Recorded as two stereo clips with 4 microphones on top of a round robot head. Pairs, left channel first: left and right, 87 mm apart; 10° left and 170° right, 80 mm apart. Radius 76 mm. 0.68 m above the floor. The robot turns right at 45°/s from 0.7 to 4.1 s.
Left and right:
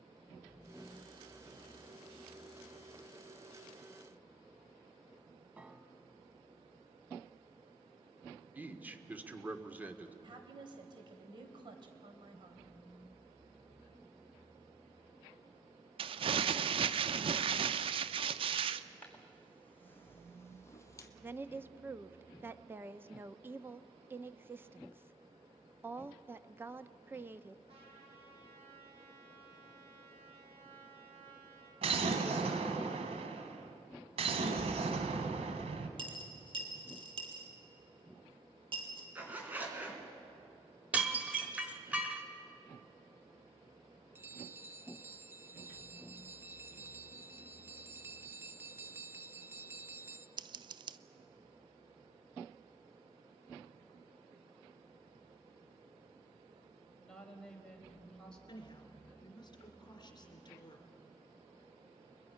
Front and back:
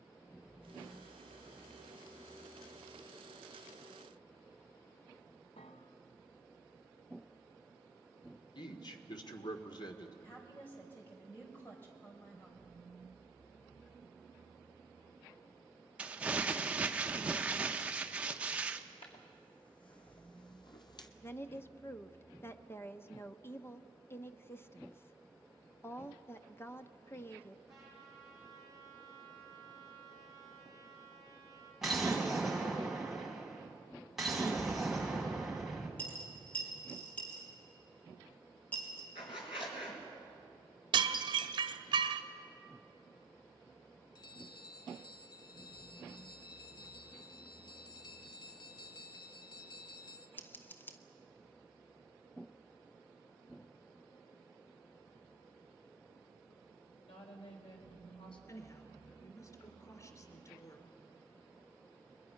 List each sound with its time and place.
5.6 s a piano: 15° right, 1.2 m
8.6 s a man speaking: 15° right, 1.6 m
10.2 s a woman speaking: 55° right, 3 m
16.0 s crumpling: 90° right, 0.7 m
19.0 s footsteps: 20° left, 3.5 m; by 21.1 s 45° left, 1.4 m
21.2 s a woman speaking: 30° right, 0.8 m
27.7 s a trumpet: 75° right, 5.5 m
31.8 s an explosion: 80° right, 1.8 m
36.0 s a dropped coin: 60° right, 3 m
39.1 s a zipper: 15° right, 3 m
40.9 s dishes clattering: 165° right, 1.2 m
44.1 s a bell: 20° right, 0.9 m
50.4 s scissors: 55° right, 0.7 m
57.0 s a woman speaking: 10° left, 4 m
58.5 s a woman speaking: 55° left, 3 m